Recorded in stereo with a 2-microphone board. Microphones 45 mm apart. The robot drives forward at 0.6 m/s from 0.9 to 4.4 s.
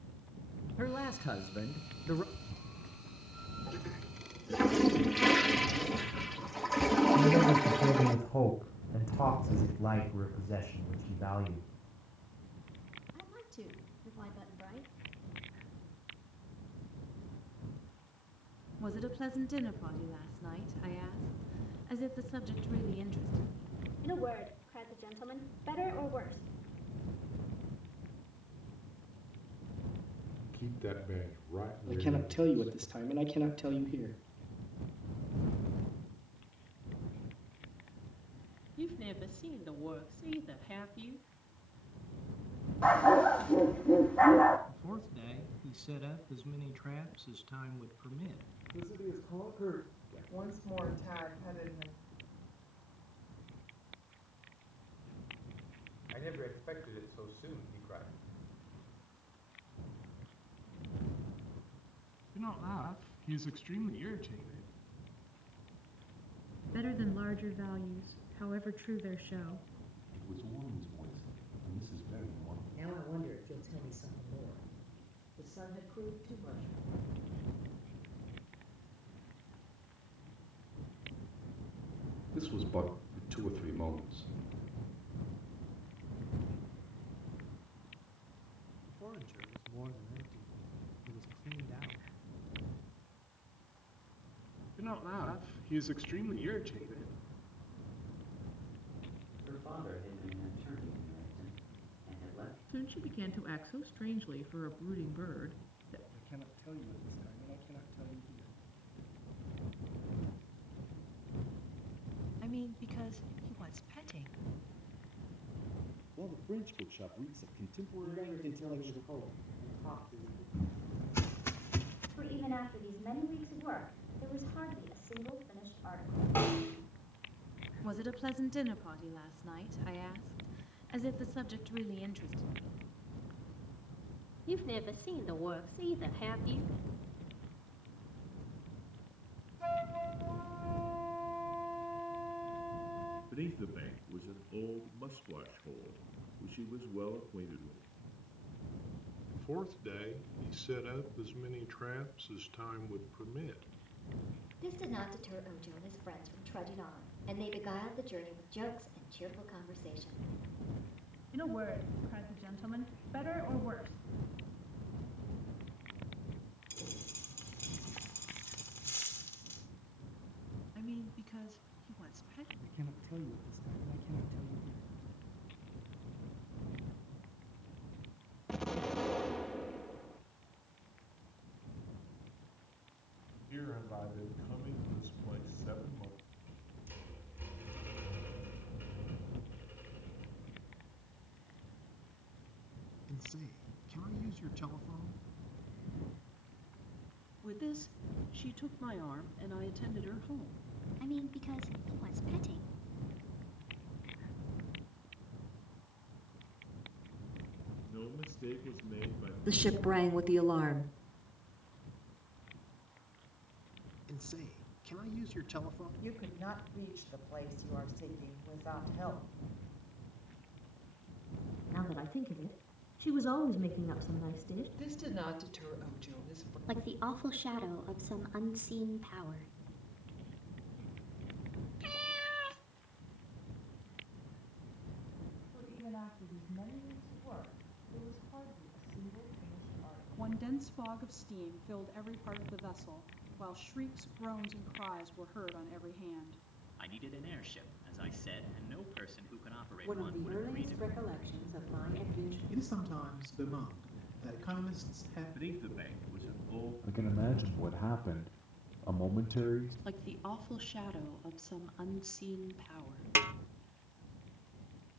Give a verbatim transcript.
Her last husband, the Ro- He endeavors to fill me with hope, and talks as if life were a possession which he valued. I'd like to, replied Button Bright. Was it a pleasant dinner party last night? I asked, as if the subject really interested me. In a word, cried the gentleman, better or worse? Keep that badge right where I cannot tell you at this time, and I cannot tell you here. You've never seen the works either, have you? The fourth day, he set up as many traps as time would permit. The city is conquered. Once more, Tad petted him. I never expected it so soon, he cried. Do not laugh. He is extremely irritated. Better than larger values, however true their show. It was Warren's voice, and this is very normal. Now I wonder if you'll tell me something more. The sun had proved too much for me. This was but for two or three moments. The forager was more than empty. It was cleaned out. Do not laugh. He is extremely irritated. Her father had been an attorney in Renton, and had left. Soon she began to act so strangely for a brooding bird that I cannot tell you at this time, and I cannot tell you here. I mean, because he wants petting. While the French bookshop reeks of contemporary intellectual hope and talked as For even after these many weeks of work, there was hardly a single finished article. Was it a pleasant dinner party last night? I asked, as if the subject really interested me. You've never seen the works either, have you? Beneath the bank was an old musquash hole, which he was well acquainted with. The fourth day, he set up as many traps as time would permit. This did not deter Ojo and his friends from trudging on, and they beguiled the journey with jokes and cheerful conversation. In a word, cried the gentleman, better or worse? I mean, because he wants petting. I cannot tell you at this time, and I cannot tell you here. Here have I been coming to this place seven months. And say, can I use your telephone? With this, she took my arm, and I attended her home. I mean, because he wants petting. No mistake was made by... The ship rang with the alarm. And say, can I use your telephone? You could not reach the place you are seeking without help. Now that I think of it, she was always making up some nice dish. This did not deter Ojo and his friend. Like the awful shadow of some unseen power. For even after these many weeks of work, there was hardly a single finished article. One dense fog of steam filled every part of the vessel, while shrieks, groans, and cries were heard on every hand. I needed an airship, as I said, and no person who can operate one, one would agree to... One of the earliest recollections of my adventure. It is sometimes bemoaned that economists have... Beneath the bank was an old... I can imagine what happened. A momentary... Like the awful shadow of some unseen power.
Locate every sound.
0.8 s a man speaking: 50° left (ahead or behind), 1.8 m
2.3 s a toilet flushing: centre (ahead or behind), 0.9 m
7.2 s a man speaking: 80° left, 8 m
13.1 s a woman speaking: 15° right (ahead or behind), 4.5 m
18.8 s a woman speaking: 5° right (ahead or behind), 1.5 m
24.0 s a woman speaking: 55° left (ahead or behind), 3.5 m
30.4 s a man speaking: 55° left (ahead or behind), 4 m
31.9 s a man speaking: 20° right (ahead or behind), 4.5 m
38.8 s a woman speaking: 20° left (ahead or behind), 2 m
42.8 s a dog barking: 25° left (ahead or behind), 2 m
44.7 s a man speaking: 15° right (ahead or behind), 1.6 m
48.7 s a man speaking: 85° left, 8.5 m
50.3 s a woman speaking: 65° left (ahead or behind), 9 m
56.1 s a man speaking: 65° left (ahead or behind), 5 m
62.4 s a woman speaking: 20° left (ahead or behind), 1.6 m
66.7 s a woman speaking: 45° right (ahead or behind), 1.9 m
70.1 s a man speaking: 40° right (ahead or behind), 6 m
72.7 s a man speaking: 85° right, 8.5 m
75.4 s a woman speaking: 5° right (ahead or behind), 6 m
82.3 s a man speaking: 30° right (ahead or behind), 4 m
88.9 s a man speaking: 15° right (ahead or behind), 1.2 m
94.8 s a woman speaking: 15° left (ahead or behind), 1.8 m
99.5 s a man speaking: 55° right (ahead or behind), 9 m
102.7 s a woman speaking: 45° left (ahead or behind), 2 m
106.1 s a man speaking: 50° left (ahead or behind), 2.5 m
112.4 s a woman speaking: 15° left (ahead or behind), 1.0 m
116.2 s a man speaking: 70° right (ahead or behind), 4 m
118.0 s a man speaking: 45° left (ahead or behind), 5 m
120.5 s footsteps: 65° left (ahead or behind), 1.1 m; by 122.1 s 50° left (ahead or behind), 1.6 m
122.2 s a woman speaking: 50° left (ahead or behind), 7.5 m
126.3 s a snare drum: 55° left (ahead or behind), 6 m
127.8 s a woman speaking: 5° right (ahead or behind), 1.4 m
134.5 s a woman speaking: 35° left (ahead or behind), 1.5 m
139.6 s a flute: 15° right (ahead or behind), 2.5 m
143.3 s a man speaking: 60° right (ahead or behind), 3 m
149.3 s a man speaking: 20° right (ahead or behind), 1.5 m
154.6 s a woman speaking: 25° left (ahead or behind), 5.5 m
161.3 s a woman speaking: 45° right (ahead or behind), 2 m
166.7 s a dropped coin: 65° left (ahead or behind), 2.5 m
170.8 s a woman speaking: 5° left (ahead or behind), 2 m
172.6 s a man speaking: 60° right (ahead or behind), 2 m
178.5 s an explosion: 5° left (ahead or behind), 1.2 m
183.5 s a man speaking: 65° left (ahead or behind), 4 m
186.2 s a rattle: 55° right (ahead or behind), 3.5 m
193.1 s a man speaking: 15° left (ahead or behind), 1.1 m
197.4 s a woman speaking: 25° left (ahead or behind), 1.6 m
201.0 s a woman speaking: 5° right (ahead or behind), 1.4 m
207.8 s a man speaking: 65° left (ahead or behind), 2.5 m
209.5 s a woman speaking: 35° right (ahead or behind), 2 m
214.1 s a man speaking: 15° left (ahead or behind), 1.2 m
216.0 s a woman speaking: 70° left (ahead or behind), 4.5 m
221.7 s a woman speaking: 75° left (ahead or behind), 3.5 m
224.8 s a woman speaking: 15° right (ahead or behind), 5.5 m
226.7 s a woman speaking: 45° right (ahead or behind), 1.7 m
231.8 s a cat meowing: 25° right (ahead or behind), 0.8 m
235.5 s a woman speaking: 80° left, 9.5 m
240.2 s a woman speaking: 10° right (ahead or behind), 1.1 m
246.8 s a man speaking: 15° left (ahead or behind), 2 m
249.8 s a woman speaking: 55° right (ahead or behind), 5.5 m
252.5 s a man speaking: 5° right (ahead or behind), 4.5 m
255.3 s a man speaking: 50° right (ahead or behind), 2.5 m
256.8 s a man speaking: 75° left (ahead or behind), 4.5 m
259.9 s a woman speaking: 15° left (ahead or behind), 2 m
263.1 s a snare drum: 65° right (ahead or behind), 0.6 m